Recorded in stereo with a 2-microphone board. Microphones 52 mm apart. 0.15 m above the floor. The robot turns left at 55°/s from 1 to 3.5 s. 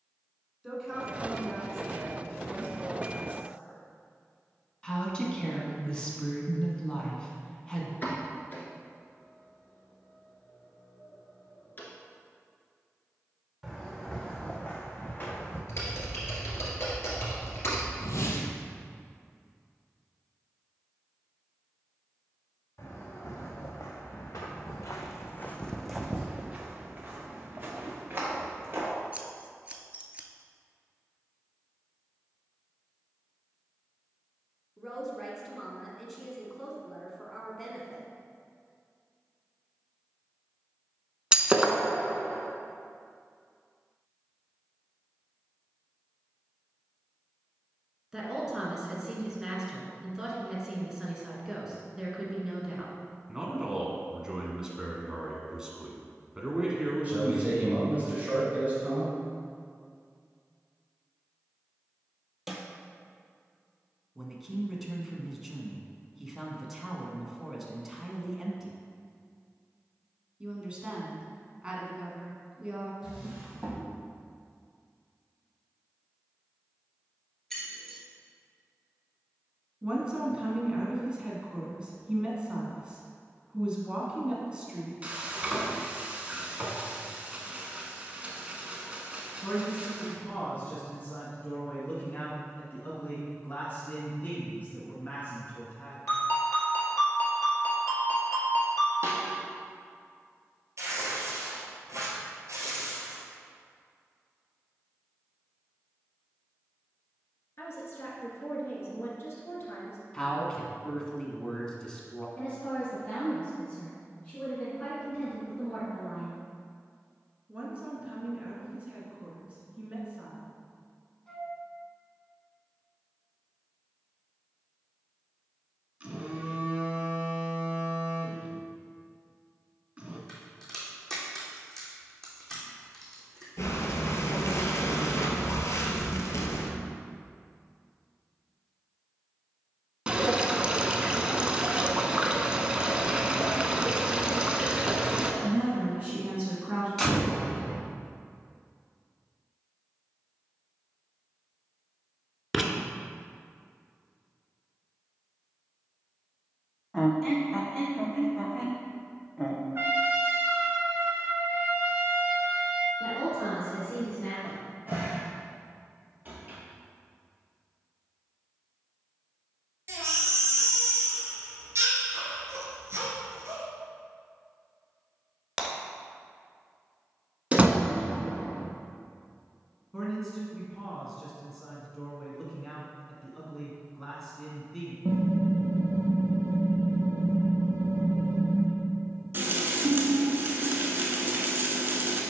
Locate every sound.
0.6 s a woman speaking: 160° right, 1.6 m; by 3.9 s 60° left, 1.6 m
4.8 s a woman speaking: 20° left (ahead or behind), 1.1 m
8.0 s a pop: 40° left (ahead or behind), 1.1 m
13.6 s footsteps: centre (ahead or behind), 2 m; by 15.6 s 45° left (ahead or behind), 1.8 m
15.7 s typing on a keyboard: 60° left (ahead or behind), 1.7 m
18.0 s a whoosh: 75° left (ahead or behind), 0.7 m
22.8 s footsteps: 70° left (ahead or behind), 2.5 m; by 28.9 s 45° right (ahead or behind), 3 m
29.1 s scissors: 30° right (ahead or behind), 0.5 m
34.8 s a woman speaking: centre (ahead or behind), 1.2 m
41.3 s breaking glass: 20° right (ahead or behind), 0.5 m
48.1 s a woman speaking: 10° right (ahead or behind), 1.6 m
53.3 s a man speaking: 15° right (ahead or behind), 1.0 m
57.0 s a man speaking: 30° right (ahead or behind), 1.6 m
62.5 s a snare drum: 5° right (ahead or behind), 1.0 m
64.2 s a man speaking: 5° right (ahead or behind), 1.0 m
70.4 s a woman speaking: 20° right (ahead or behind), 1.1 m
73.0 s a drawer: 15° right (ahead or behind), 1.8 m
77.5 s keys jangling: 10° left (ahead or behind), 1.8 m
79.8 s a woman speaking: 20° right (ahead or behind), 1.2 m
85.0 s frying: 25° right (ahead or behind), 1.0 m
89.4 s a man speaking: 35° left (ahead or behind), 1.4 m
96.1 s a ringtone: 65° left (ahead or behind), 2 m
99.0 s a snare drum: 60° right (ahead or behind), 1.3 m
100.8 s tearing paper: 65° right (ahead or behind), 2 m
107.6 s a woman speaking: 55° left (ahead or behind), 1.7 m
110.1 s a man speaking: 15° left (ahead or behind), 1.1 m
112.4 s a woman speaking: 20° left (ahead or behind), 1.9 m
117.5 s a woman speaking: 25° right (ahead or behind), 1.8 m
121.3 s a flute: 10° left (ahead or behind), 0.9 m
126.0 s a phone buzzing: 25° right (ahead or behind), 0.9 m
130.3 s a crack: 10° left (ahead or behind), 1.9 m
133.6 s breathing: 70° left (ahead or behind), 0.7 m
140.1 s dripping: 20° right (ahead or behind), 0.5 m
145.4 s a woman speaking: 30° right (ahead or behind), 1.3 m
147.0 s a gunshot: 5° left (ahead or behind), 1.8 m
152.5 s writing: centre (ahead or behind), 0.7 m
156.9 s a squeak: 10° left (ahead or behind), 1.2 m
159.8 s a trumpet: 50° right (ahead or behind), 1.3 m
163.0 s a woman speaking: 40° left (ahead or behind), 1.7 m
164.4 s a cupboard door: 35° right (ahead or behind), 1.6 m
169.9 s a baby crying: 55° right (ahead or behind), 1.7 m
175.6 s breaking glass: 15° right (ahead or behind), 0.9 m
177.5 s a door slam: 25° right (ahead or behind), 0.8 m
179.9 s a man speaking: 5° left (ahead or behind), 1.2 m
185.1 s typing on a keyboard: 60° right (ahead or behind), 1.1 m
189.3 s frying: 45° right (ahead or behind), 0.9 m